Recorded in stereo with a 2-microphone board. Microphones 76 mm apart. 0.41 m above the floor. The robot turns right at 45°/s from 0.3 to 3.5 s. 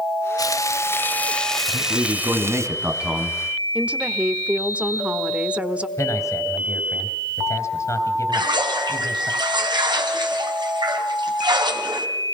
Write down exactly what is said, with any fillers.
I don't believe he's going to make it, thought Tom. Into the hay fields on holidays, I was... Then I said, my dear friend, the task must not be given up.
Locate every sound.
0.4 s frying: 120° left, 0.8 m; by 2.7 s 135° right, 0.8 m
1.7 s a man speaking: 75° right, 3 m; by 3.4 s 5° left, 3 m
3.8 s a woman speaking: 15° right (ahead or behind), 1.2 m
6.0 s a man speaking: 40° left (ahead or behind), 2.5 m
8.3 s a splash: 70° right (ahead or behind), 3 m